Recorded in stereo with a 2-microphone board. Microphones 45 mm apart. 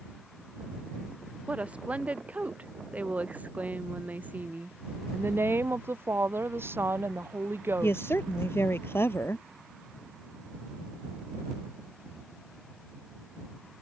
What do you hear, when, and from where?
1.5 s a woman speaking: 30° right (ahead or behind); by 4.8 s 40° right (ahead or behind)
5.1 s a woman speaking: 60° right (ahead or behind)
7.8 s a woman speaking: 65° left (ahead or behind)